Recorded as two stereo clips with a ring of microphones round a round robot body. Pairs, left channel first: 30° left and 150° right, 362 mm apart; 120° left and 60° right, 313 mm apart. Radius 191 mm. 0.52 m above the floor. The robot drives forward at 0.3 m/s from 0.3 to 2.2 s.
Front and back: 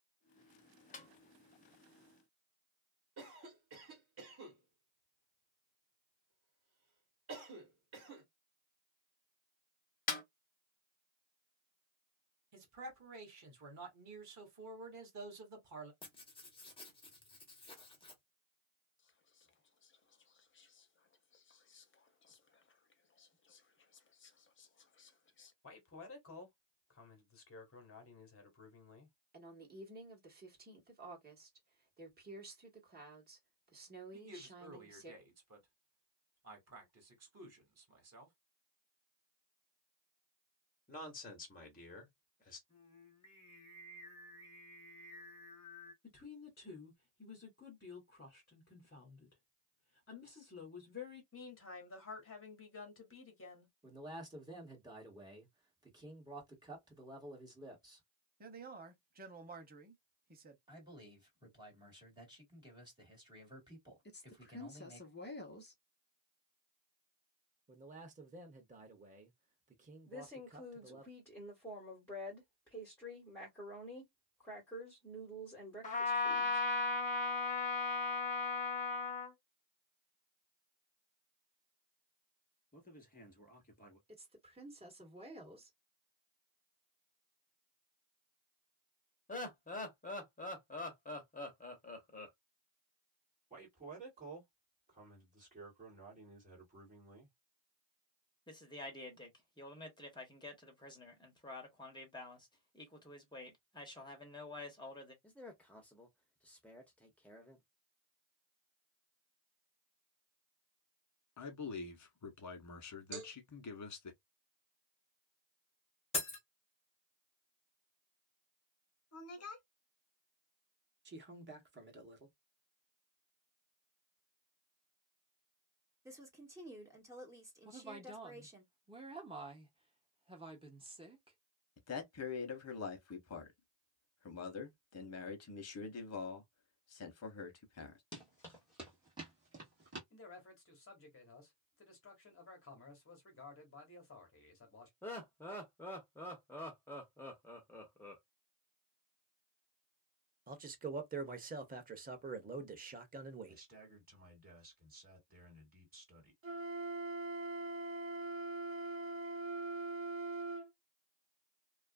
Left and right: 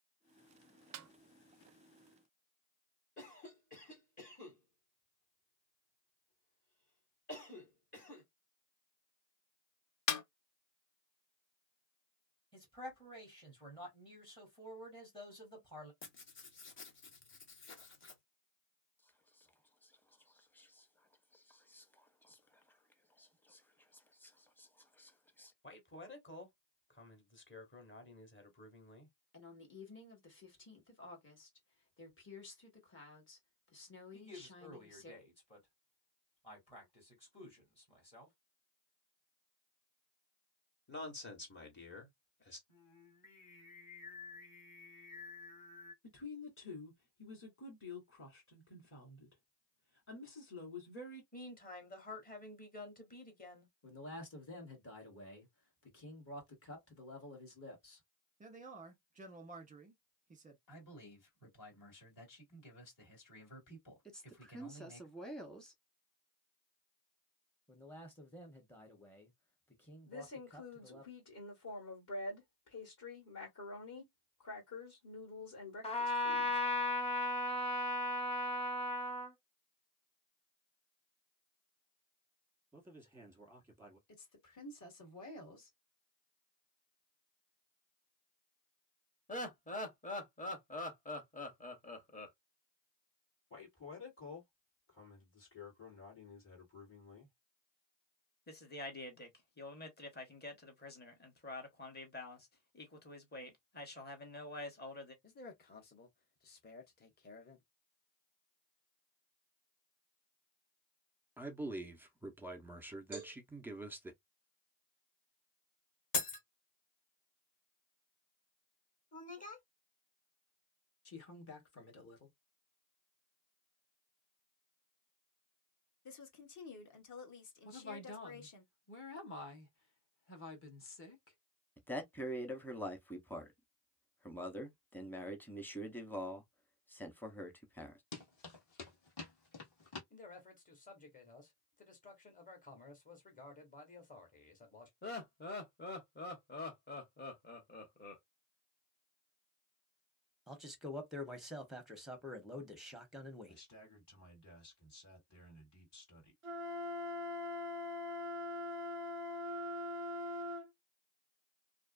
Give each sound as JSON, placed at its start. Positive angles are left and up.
{"t": 0.9, "sound": "a snare drum", "azimuth_deg": -35, "distance_m": 0.5}
{"t": 3.2, "sound": "a cough", "azimuth_deg": 175, "distance_m": 1.4}
{"t": 10.1, "sound": "a snare drum", "azimuth_deg": 95, "distance_m": 0.6}
{"t": 12.5, "sound": "a man speaking", "azimuth_deg": -170, "distance_m": 1.5}
{"t": 16.0, "sound": "writing", "azimuth_deg": 100, "distance_m": 1.0}
{"t": 19.0, "sound": "whispering", "azimuth_deg": 40, "distance_m": 0.7}
{"t": 25.6, "sound": "a man speaking", "azimuth_deg": 75, "distance_m": 1.2}
{"t": 29.3, "sound": "a woman speaking", "azimuth_deg": 155, "distance_m": 1.3}
{"t": 34.1, "sound": "a man speaking", "azimuth_deg": -175, "distance_m": 1.5}
{"t": 40.9, "sound": "a man speaking", "azimuth_deg": 85, "distance_m": 1.1}
{"t": 42.7, "sound": "singing", "azimuth_deg": 105, "distance_m": 1.7}
{"t": 46.0, "sound": "a woman speaking", "azimuth_deg": 85, "distance_m": 1.6}
{"t": 51.3, "sound": "a woman speaking", "azimuth_deg": 65, "distance_m": 1.3}
{"t": 53.8, "sound": "a man speaking", "azimuth_deg": 135, "distance_m": 1.6}
{"t": 58.4, "sound": "a man speaking", "azimuth_deg": -105, "distance_m": 0.8}
{"t": 60.7, "sound": "a man speaking", "azimuth_deg": 130, "distance_m": 1.9}
{"t": 64.0, "sound": "a woman speaking", "azimuth_deg": 35, "distance_m": 1.1}
{"t": 67.7, "sound": "a man speaking", "azimuth_deg": -165, "distance_m": 0.7}
{"t": 70.1, "sound": "a woman speaking", "azimuth_deg": 115, "distance_m": 1.6}
{"t": 75.8, "sound": "a trumpet", "azimuth_deg": 70, "distance_m": 1.0}
{"t": 82.7, "sound": "a man speaking", "azimuth_deg": 10, "distance_m": 1.3}
{"t": 84.1, "sound": "a woman speaking", "azimuth_deg": 140, "distance_m": 1.9}
{"t": 89.3, "sound": "laughter", "azimuth_deg": 80, "distance_m": 0.9}
{"t": 93.5, "sound": "a man speaking", "azimuth_deg": 150, "distance_m": 1.9}
{"t": 98.5, "sound": "a man speaking", "azimuth_deg": 100, "distance_m": 1.1}
{"t": 105.2, "sound": "a man speaking", "azimuth_deg": 115, "distance_m": 0.7}
{"t": 111.4, "sound": "a man speaking", "azimuth_deg": 20, "distance_m": 0.9}
{"t": 113.1, "sound": "a cowbell", "azimuth_deg": -115, "distance_m": 0.8}
{"t": 116.1, "sound": "breaking glass", "azimuth_deg": 105, "distance_m": 1.3}
{"t": 119.1, "sound": "a woman speaking", "azimuth_deg": 60, "distance_m": 1.1}
{"t": 121.0, "sound": "a man speaking", "azimuth_deg": 155, "distance_m": 1.1}
{"t": 126.0, "sound": "a woman speaking", "azimuth_deg": 130, "distance_m": 1.1}
{"t": 127.7, "sound": "a woman speaking", "azimuth_deg": 140, "distance_m": 1.0}
{"t": 131.8, "sound": "a man speaking", "azimuth_deg": 40, "distance_m": 0.8}
{"t": 138.1, "sound": "running footsteps", "azimuth_deg": 105, "distance_m": 1.5}
{"t": 140.1, "sound": "a man speaking", "azimuth_deg": 65, "distance_m": 1.2}
{"t": 145.0, "sound": "laughter", "azimuth_deg": 110, "distance_m": 0.7}
{"t": 150.5, "sound": "a man speaking", "azimuth_deg": -145, "distance_m": 0.6}
{"t": 153.5, "sound": "a man speaking", "azimuth_deg": 150, "distance_m": 2.0}
{"t": 156.4, "sound": "a flute", "azimuth_deg": -105, "distance_m": 0.8}